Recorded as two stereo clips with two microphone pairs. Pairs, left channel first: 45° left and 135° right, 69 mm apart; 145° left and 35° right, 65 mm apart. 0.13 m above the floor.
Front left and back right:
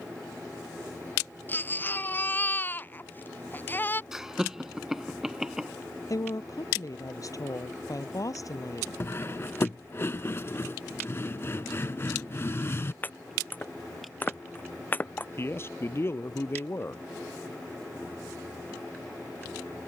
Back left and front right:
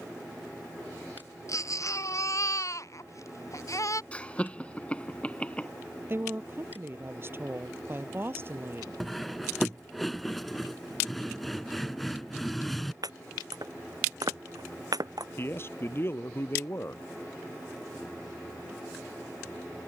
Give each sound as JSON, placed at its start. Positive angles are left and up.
{"t": 1.5, "sound": "a baby crying", "azimuth_deg": 105}
{"t": 4.1, "sound": "laughter", "azimuth_deg": 155}
{"t": 6.1, "sound": "a woman speaking", "azimuth_deg": 15}
{"t": 9.0, "sound": "cutlery clinking", "azimuth_deg": 55}
{"t": 13.0, "sound": "chopping", "azimuth_deg": -20}
{"t": 15.4, "sound": "a man speaking", "azimuth_deg": 95}